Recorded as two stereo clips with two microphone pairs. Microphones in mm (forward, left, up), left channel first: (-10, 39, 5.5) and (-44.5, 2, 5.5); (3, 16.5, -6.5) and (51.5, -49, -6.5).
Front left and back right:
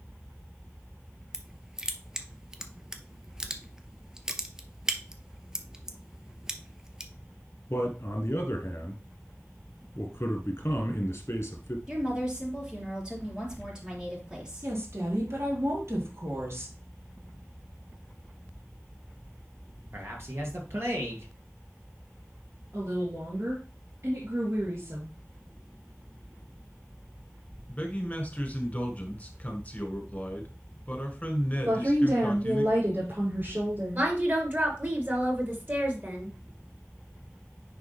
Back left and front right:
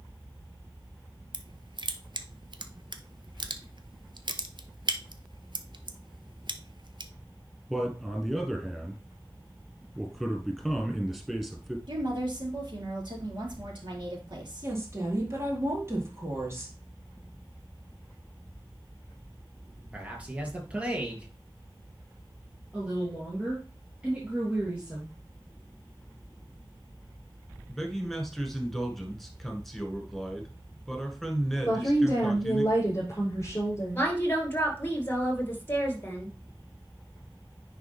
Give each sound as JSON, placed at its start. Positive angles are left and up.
{"t": 1.3, "sound": "crushing", "azimuth_deg": -55, "distance_m": 0.7}
{"t": 7.7, "sound": "a man speaking", "azimuth_deg": 30, "distance_m": 1.9}
{"t": 11.9, "sound": "a woman speaking", "azimuth_deg": -60, "distance_m": 3.5}
{"t": 14.6, "sound": "a woman speaking", "azimuth_deg": -110, "distance_m": 3.5}
{"t": 19.9, "sound": "a man speaking", "azimuth_deg": -125, "distance_m": 2.5}
{"t": 22.7, "sound": "a woman speaking", "azimuth_deg": -125, "distance_m": 2.5}
{"t": 27.7, "sound": "a man speaking", "azimuth_deg": 40, "distance_m": 1.5}
{"t": 31.6, "sound": "a woman speaking", "azimuth_deg": 180, "distance_m": 5.5}
{"t": 34.0, "sound": "a woman speaking", "azimuth_deg": -175, "distance_m": 2.5}